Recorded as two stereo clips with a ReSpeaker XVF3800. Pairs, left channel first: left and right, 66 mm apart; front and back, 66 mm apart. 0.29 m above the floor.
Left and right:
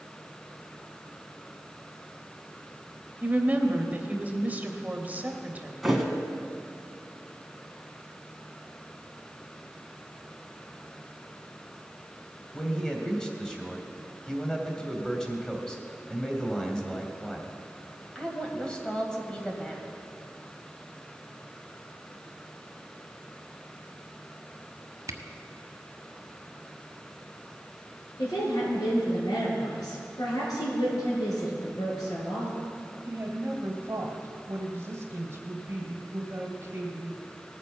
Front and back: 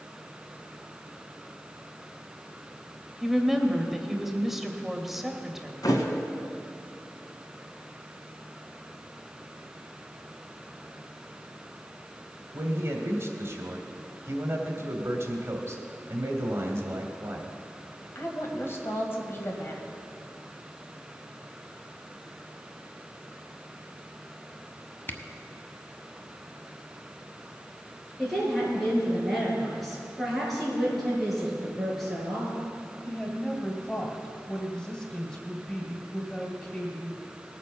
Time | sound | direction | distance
3.2 | a woman speaking | 100° right | 1.0 m
5.8 | a thud | straight ahead | 1.4 m
12.5 | a man speaking | 165° left | 1.5 m
18.1 | a woman speaking | 20° left | 1.8 m
25.1 | a camera shutter | 55° right | 0.7 m
28.2 | a woman speaking | 85° left | 4.5 m
33.0 | a woman speaking | 65° right | 2.0 m